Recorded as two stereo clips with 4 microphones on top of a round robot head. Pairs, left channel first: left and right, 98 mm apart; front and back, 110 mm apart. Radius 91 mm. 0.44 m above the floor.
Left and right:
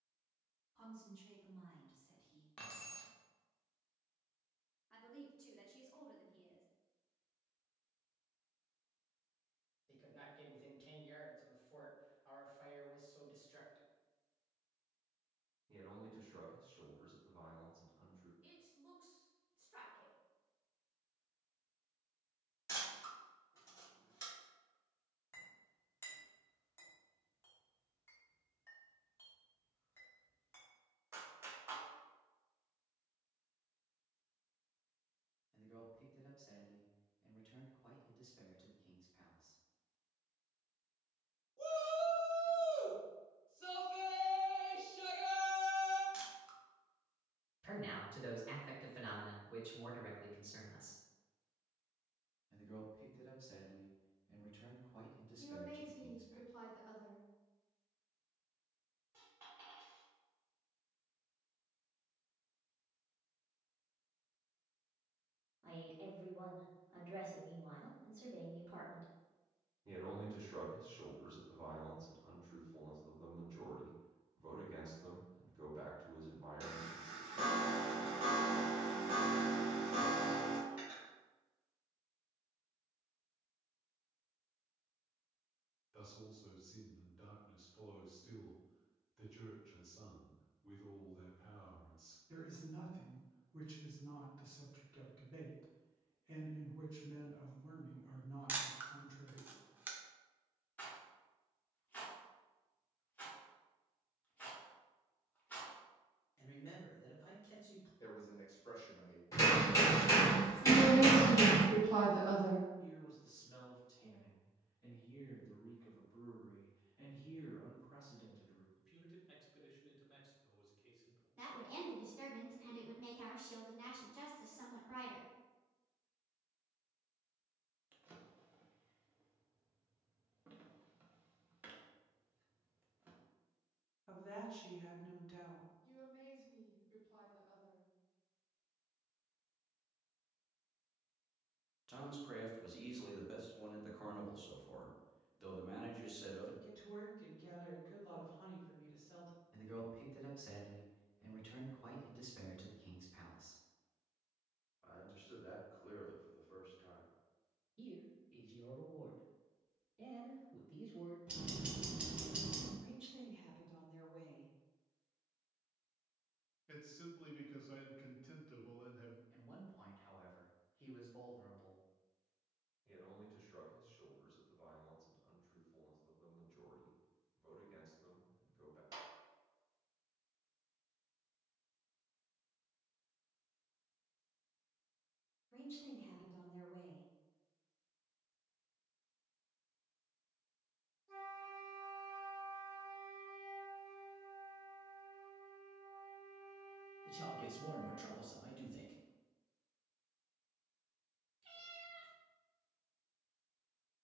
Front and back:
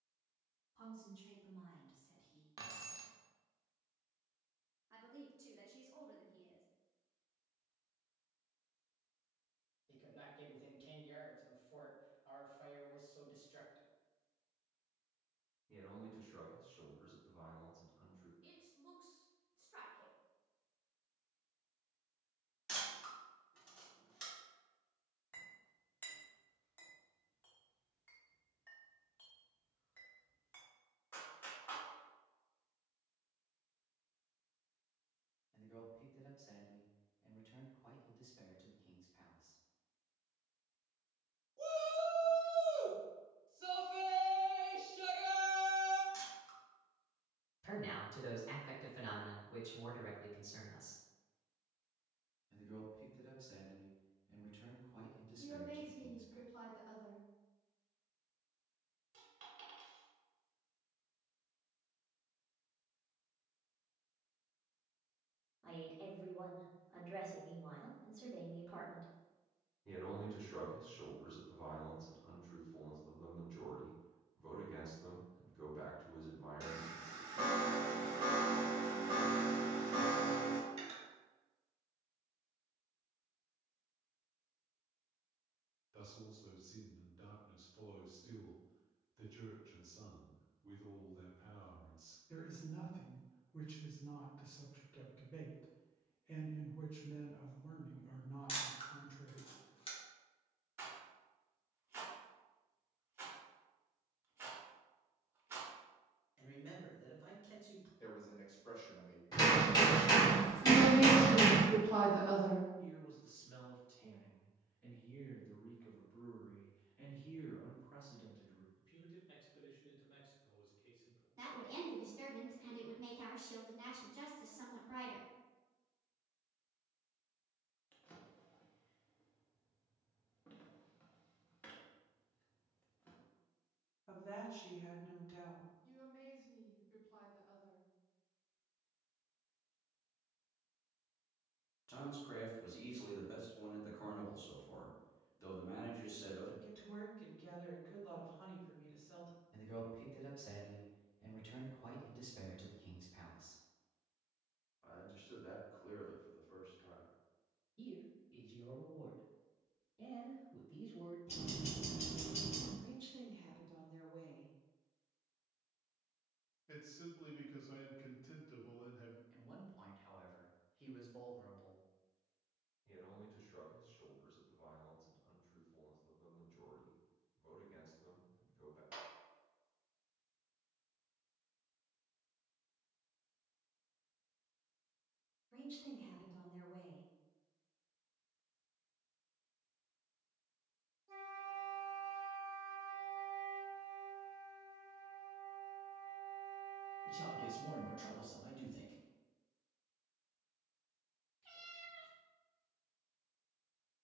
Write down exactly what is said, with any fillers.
Concentrate the mind, said he. I believe, too, that she is older than he is. They could not get within ten yards of a fort. Our fire was so destructive. He had only to shrug his shoulders at the violence and untruth. It looks striking. And the girl picked it up sadly and returned quite in despair to the king's palace. Woo! Sulfate sugar! Turn now to those affective phenomena which more directly concern us. And the girl picked it up sadly and returned quite in despair to the king's palace. You amaze me, replied the other. I aid everyone, undressing meanwhile and surveying the apartment. He had only to shrug his shoulders at the violence and untruthfulness of the majority, vote against them, and go back to his admiring. Thus also sin and darkness follow still the church and sun with all their power and skill. There is nothing which is not the subject of debate, and in which men of learning are not of contrary. And remember that if I catch you... There was an expression of a... You amaze me, replied the other. Here was the smell of tanning, and here the reek of a brewery, and here unprecedented... The punitive expedition into Mexico was a case in point. That would end the disturbance, and it would make our shield of national justice somewhat brighter. Of that she had no doubt. You amaze me, replied the other. Thomas Kraft was easily the best one at the carnival so far, though the managers said other... Get to work and gather a good lot of honey for me to sell to... And the girl picked it up sadly and returned quite in despair to the king's palace. I understood that clearly for the first time. Here is your reward. And with these words... A strange thing happened on their way. It's simply because I am contemptible and have... In one point, however, he was vulnerable. He had only to shrug his shoulders at the violence and untruthfulness of the majority, vote against them, and go back. Strange thing happened on their way. The job gets more and more troublesome, I do think.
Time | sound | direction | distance
0.8 | a woman speaking | 25° right | 1.7 m
2.6 | keys jangling | 160° left | 0.6 m
4.9 | a woman speaking | 170° left | 0.8 m
9.9 | a man speaking | 10° left | 1.6 m
15.7 | a man speaking | 85° right | 1.7 m
18.4 | a woman speaking | 130° right | 1.2 m
22.7 | a camera shutter | 75° left | 1.5 m
25.3 | a clink | 55° left | 0.8 m
31.1 | a clap | 50° right | 0.6 m
35.5 | a man speaking | 15° left | 1.3 m
41.6 | a shout | 160° left | 1.0 m
46.1 | a camera shutter | 15° right | 0.7 m
47.6 | a man speaking | 35° right | 1.6 m
52.5 | a man speaking | 135° right | 1.4 m
55.4 | a woman speaking | 5° left | 1.8 m
59.1 | a dropped coin | 165° right | 0.7 m
65.6 | a woman speaking | 65° right | 1.2 m
69.8 | a man speaking | 85° right | 1.8 m
76.6 | a chime | 110° right | 0.6 m
80.7 | cutlery clinking | 165° right | 0.8 m
85.9 | a man speaking | straight behind | 1.0 m
92.3 | a man speaking | 55° right | 1.4 m
98.5 | a camera shutter | 20° right | 0.5 m
100.8 | a rattle | 140° left | 0.7 m
106.4 | a man speaking | 120° left | 0.8 m
108.0 | a man speaking | 45° left | 1.5 m
109.3 | hammering | 45° left | 1.4 m
110.6 | a woman speaking | 115° right | 1.0 m
112.8 | a man speaking | 65° left | 1.9 m
118.8 | a man speaking | straight ahead | 1.3 m
121.4 | a woman speaking | 145° right | 1.2 m
127.9 | a drawer | 50° right | 0.5 m
134.1 | a woman speaking | 10° left | 1.0 m
135.8 | a woman speaking | 75° right | 1.4 m
141.9 | a man speaking | straight ahead | 0.9 m
146.6 | a woman speaking | 65° left | 1.7 m
149.5 | a man speaking | 5° left | 1.6 m
154.8 | a man speaking | 45° left | 1.5 m
157.8 | a man speaking | 20° right | 1.7 m
161.3 | ticking | 10° right | 0.7 m
162.8 | a woman speaking | 165° right | 0.9 m
166.7 | a man speaking | 15° left | 1.0 m
169.3 | a man speaking | 95° left | 0.9 m
172.8 | a man speaking | straight ahead | 1.7 m
178.9 | a clap | 105° right | 1.2 m
185.5 | a woman speaking | 65° left | 1.2 m
191.1 | a flute | 165° left | 1.0 m
197.1 | a man speaking | 15° right | 1.6 m
201.4 | a cat meowing | 80° right | 1.2 m